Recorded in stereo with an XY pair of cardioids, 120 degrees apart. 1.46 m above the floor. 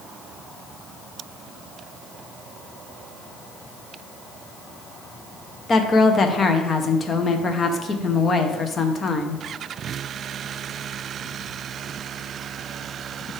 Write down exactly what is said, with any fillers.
That girl that Harry has in tow may perhaps keep him away for some time.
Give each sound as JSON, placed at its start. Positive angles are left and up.
{"t": 5.7, "sound": "a woman speaking", "azimuth_deg": 35, "distance_m": 0.9}